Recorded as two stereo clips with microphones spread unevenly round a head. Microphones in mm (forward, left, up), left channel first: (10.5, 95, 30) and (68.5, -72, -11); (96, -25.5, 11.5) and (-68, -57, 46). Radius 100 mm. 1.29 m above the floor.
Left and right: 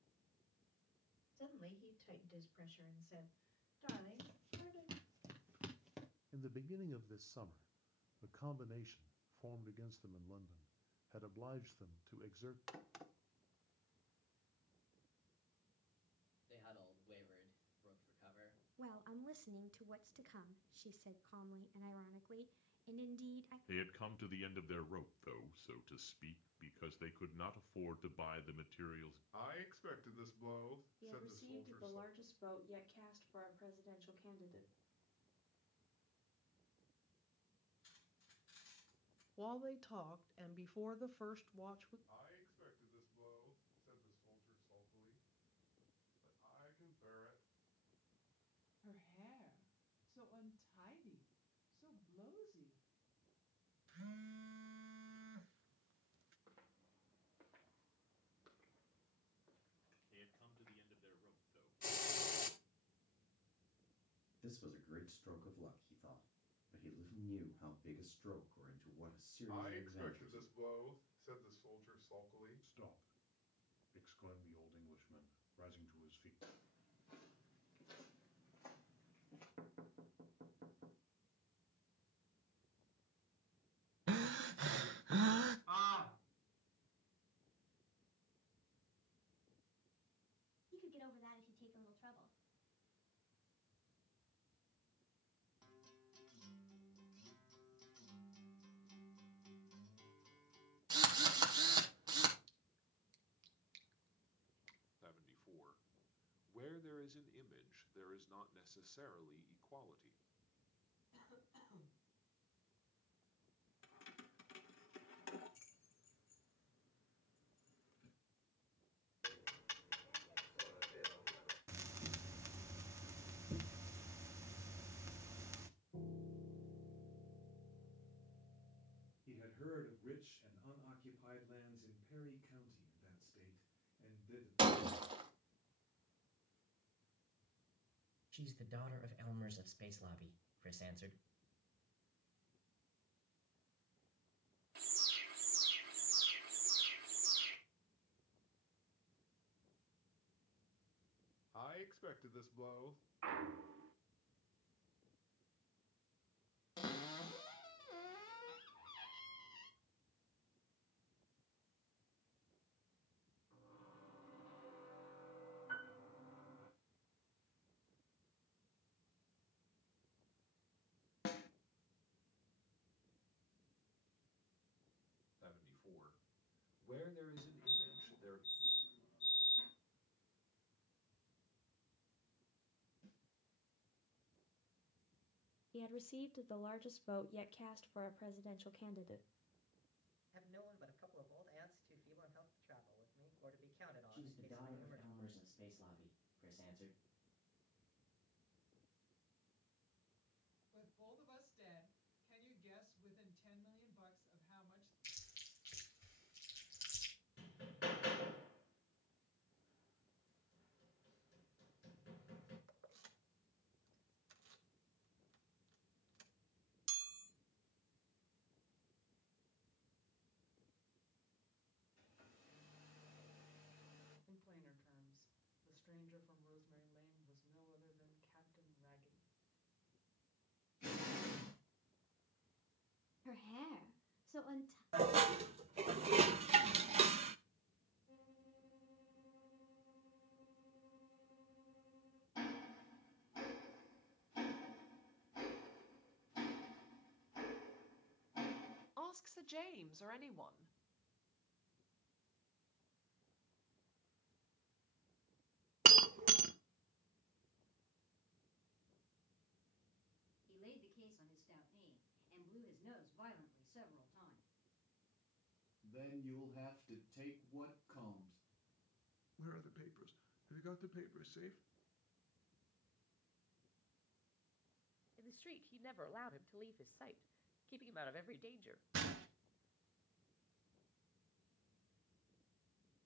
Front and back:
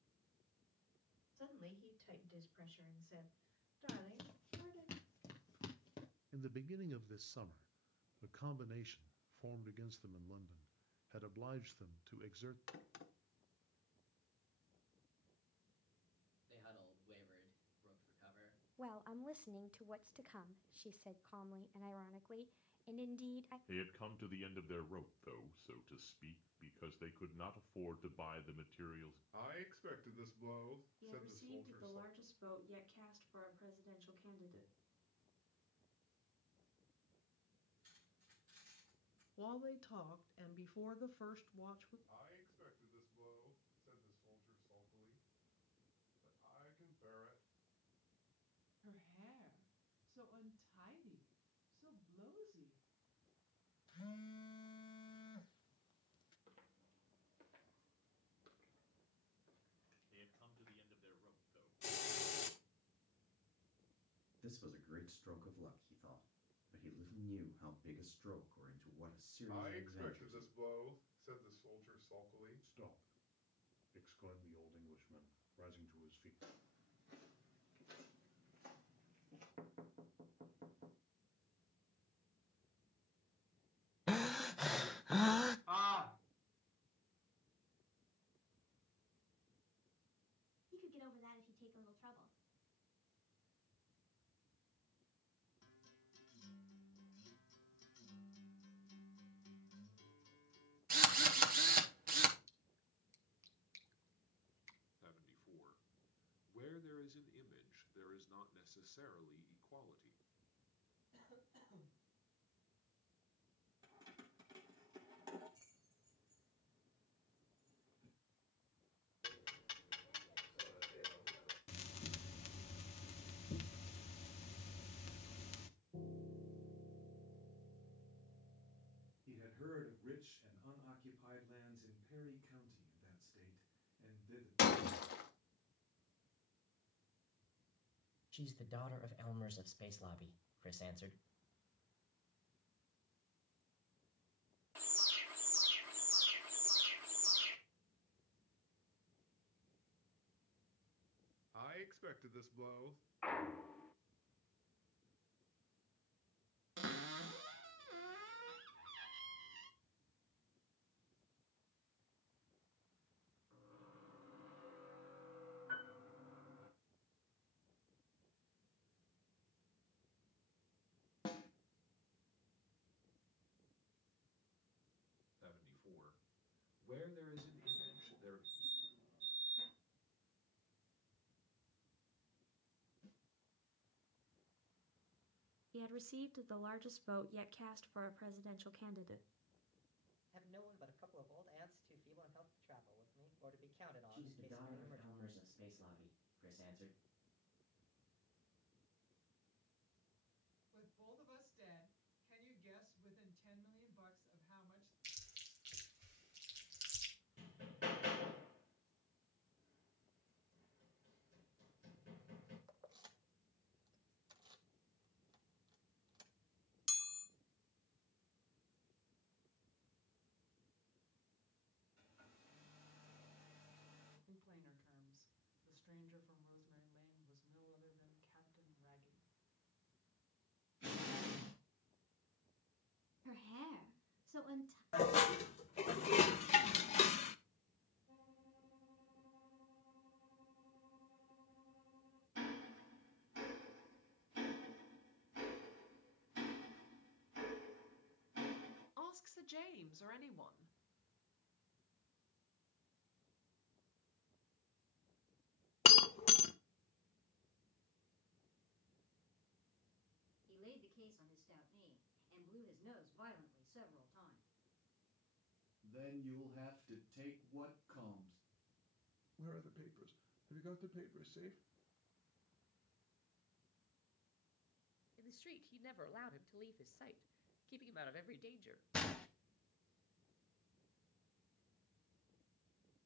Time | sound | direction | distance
1.4 | a woman speaking | 170° left | 6.5 m
3.9 | running footsteps | 100° right | 1.5 m
6.3 | a man speaking | 145° right | 0.5 m
12.7 | a crack | 15° left | 1.2 m
16.5 | a man speaking | 170° left | 4 m
18.8 | a woman speaking | 85° right | 0.8 m
23.7 | a man speaking | 95° left | 0.6 m
29.3 | a man speaking | 145° left | 1.5 m
31.0 | a woman speaking | straight behind | 3 m
37.8 | cutlery clinking | 140° left | 3 m
39.4 | a woman speaking | 20° left | 0.9 m
42.1 | a man speaking | 150° left | 6.5 m
48.8 | a woman speaking | 175° right | 2 m
53.9 | a phone buzzing | 55° right | 0.6 m
56.5 | footsteps | 150° right | 2.0 m
60.1 | a man speaking | 165° left | 4.5 m
61.8 | a hiss | 70° left | 1.6 m
64.4 | a man speaking | 165° left | 2.5 m
69.5 | a man speaking | 150° left | 6 m
72.6 | a man speaking | 140° left | 2 m
76.4 | footsteps | 165° left | 3.5 m
79.6 | knocking | 130° right | 1.1 m
84.1 | breathing | 75° right | 0.6 m
85.7 | a scream | 85° right | 1.1 m
90.7 | a woman speaking | 170° left | 6.5 m
95.6 | a guitar | 25° left | 1.7 m
100.9 | a drill | 130° right | 1.1 m
102.5 | a splash | 90° right | 0.8 m
105.0 | a man speaking | 20° left | 1.2 m
111.1 | a cough | 140° left | 5.5 m
113.8 | keys jangling | 125° left | 0.9 m
119.2 | ticking | 80° left | 1.1 m
121.7 | a thud | 15° left | 0.8 m
125.9 | a piano | 140° left | 7 m
129.3 | a man speaking | 165° left | 3 m
134.6 | breaking glass | 5° right | 1.0 m
138.3 | a man speaking | 50° right | 1.3 m
144.8 | an alarm | 85° right | 1.5 m
151.5 | a man speaking | straight behind | 0.8 m
153.2 | a clunk | 70° right | 0.6 m
156.8 | a cupboard door | 175° left | 0.7 m
163.5 | a squeak | 170° left | 6.5 m
165.7 | a piano | 170° left | 6 m
171.2 | a snare drum | 80° left | 0.6 m
175.4 | a man speaking | 160° left | 6 m
177.4 | a fire alarm | 140° left | 2.5 m
183.0 | a snare drum | 160° left | 2.5 m
185.7 | a woman speaking | 175° left | 0.6 m
190.3 | a man speaking | 115° right | 1.8 m
194.1 | a man speaking | 175° left | 2.5 m
200.7 | a woman speaking | 175° left | 5.5 m
205.0 | chewing | straight behind | 2 m
207.4 | hammering | 140° left | 3.5 m
212.7 | keys jangling | 105° right | 0.9 m
216.9 | a chime | 80° right | 1.6 m
222.0 | a hair dryer | 160° left | 7 m
224.3 | a woman speaking | 165° right | 3 m
230.8 | an explosion | 160° left | 5.5 m
233.2 | a woman speaking | 165° right | 2 m
234.9 | dishes clattering | 25° right | 0.5 m
238.1 | a violin | 160° left | 5.5 m
242.3 | ticking | 175° left | 2.5 m
249.0 | a woman speaking | 20° left | 1.1 m
255.8 | breaking glass | 35° right | 0.5 m
260.5 | a woman speaking | 165° left | 2.5 m
265.8 | a man speaking | 175° right | 2.5 m
269.4 | a man speaking | 125° left | 1.4 m
275.2 | a woman speaking | 25° left | 0.8 m
278.9 | a gunshot | 80° right | 0.9 m